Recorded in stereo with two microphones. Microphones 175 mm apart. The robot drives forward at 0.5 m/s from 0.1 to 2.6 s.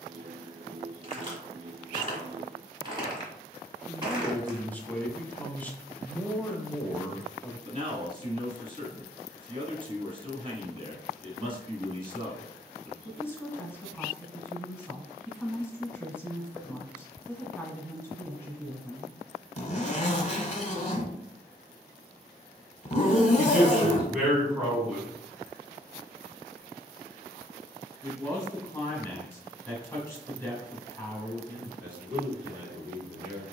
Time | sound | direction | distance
1.0 | a crack | 30° right (ahead or behind) | 1.6 m
3.9 | a man speaking | 10° left (ahead or behind) | 1.1 m
7.7 | a man speaking | 30° right (ahead or behind) | 1.5 m
13.1 | a woman speaking | 15° left (ahead or behind) | 1.2 m
19.6 | a zipper | 40° left (ahead or behind) | 0.7 m
23.4 | a man speaking | 5° right (ahead or behind) | 1.2 m
28.0 | a man speaking | 15° left (ahead or behind) | 1.0 m
31.8 | a man speaking | 10° right (ahead or behind) | 1.9 m